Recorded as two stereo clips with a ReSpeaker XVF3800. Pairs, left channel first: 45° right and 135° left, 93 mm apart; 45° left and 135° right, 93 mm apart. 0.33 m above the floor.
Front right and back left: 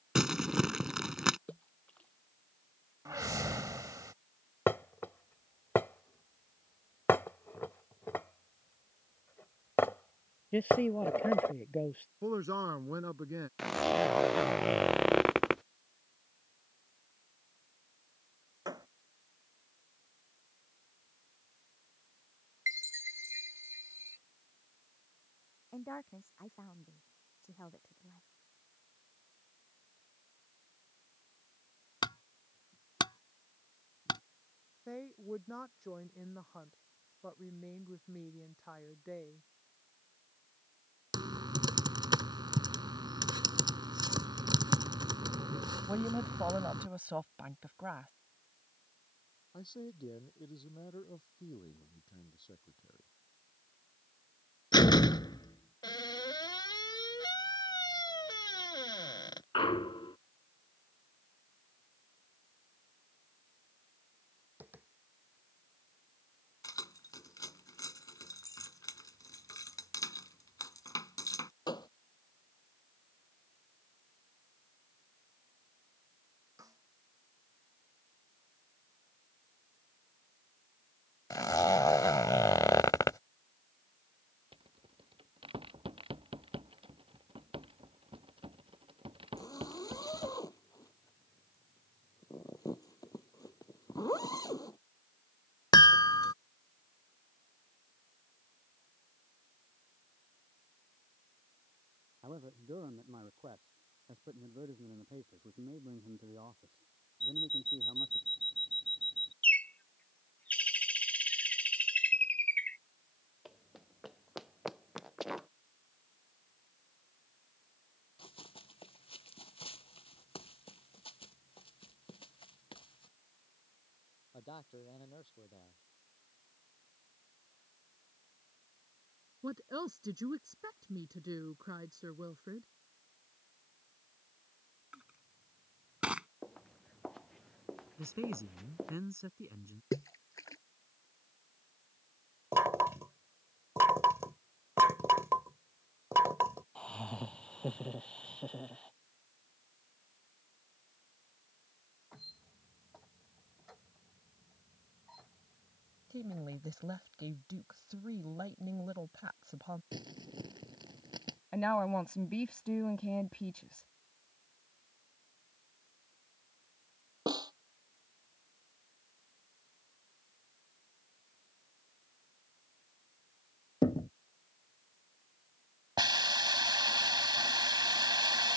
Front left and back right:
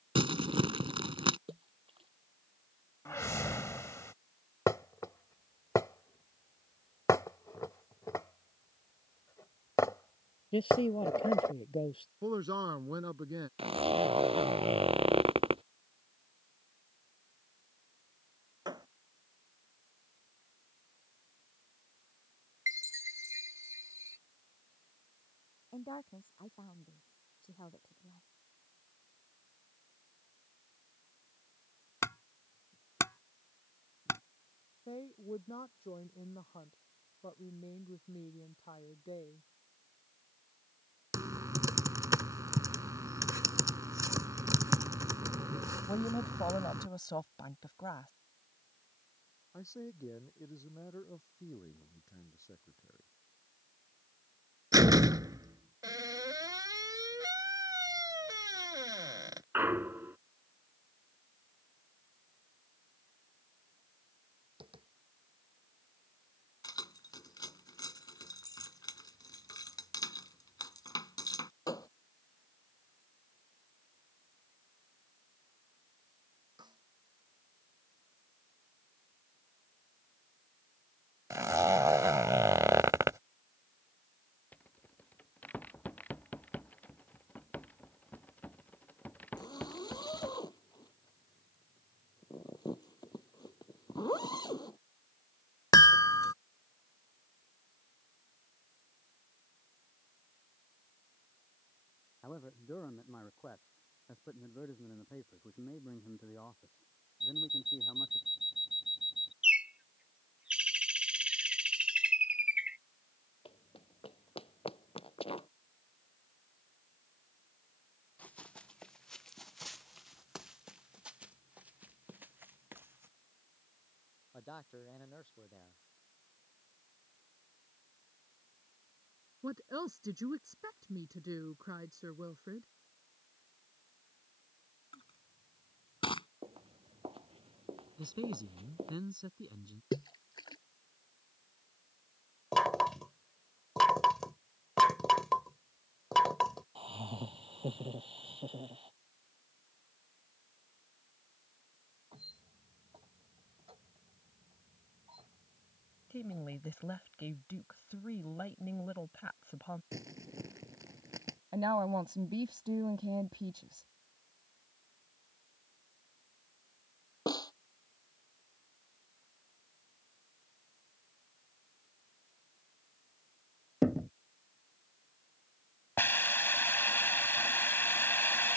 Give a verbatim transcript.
Just see what a country it goes. Fuller's arm went up again. In darkness I found thee. She held it to the light. Faye would not join in the hunt, but remained with me the entire day. William had fallen onto a soft bank of grass. I say again, it is a matter of feeling, returned the secretary. However, Durham, at my request, has put an advertisement in the papers which may bring him to the office. Then we can see how much of... A doctor and a nurse were there. What else did you expect me to do? Cried Sir Wilfrid. Vespasian then set the engine. Seemingly, this left gave Duke three lightning little pats upon... And now I want some beef stew and canned peaches.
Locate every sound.
0.1 s crumpling: 145° right
1.5 s a splash: 120° right
3.0 s a whoosh: 95° left
4.7 s dishes clattering: 10° left
10.5 s a man speaking: 25° left
12.2 s a man speaking: 175° right
13.6 s a zipper: 135° right
18.6 s a gunshot: straight behind
22.7 s a chime: straight behind
25.7 s a woman speaking: 15° left
32.0 s a clunk: 15° right
34.9 s a woman speaking: 40° left
41.1 s typing on a keyboard: 170° left
45.9 s a woman speaking: 65° left
49.5 s a man speaking: 10° right
54.7 s a door slam: 85° right
59.5 s a clunk: 70° right
64.6 s tapping: 155° right
66.6 s keys jangling: straight ahead
71.7 s a gunshot: 5° right
76.6 s a snare drum: 175° right
81.3 s a zipper: 85° right
84.5 s a rattle: 120° left
89.4 s a zipper: straight ahead
95.7 s a chime: 5° right
102.2 s a man speaking: 115° left
107.2 s an alarm clock: 50° right
109.4 s a bird: 85° right
113.5 s running footsteps: 45° left
118.2 s running footsteps: 30° right; by 123.1 s 70° right
124.3 s a man speaking: 35° right
129.4 s a woman speaking: 175° left
134.9 s crushing: 55° left
136.4 s footsteps: 130° right; by 139.0 s 145° right
138.0 s a man speaking: 170° right
139.9 s a splash: 5° left
142.5 s knocking: 125° left
146.8 s laughter: 125° right
152.1 s a squeak: 135° right
156.1 s a woman speaking: 105° left
159.9 s crumpling: 170° left
161.5 s a woman speaking: 125° right
167.3 s a snare drum: 90° left
173.8 s a thud: 50° right
176.0 s a hiss: 110° left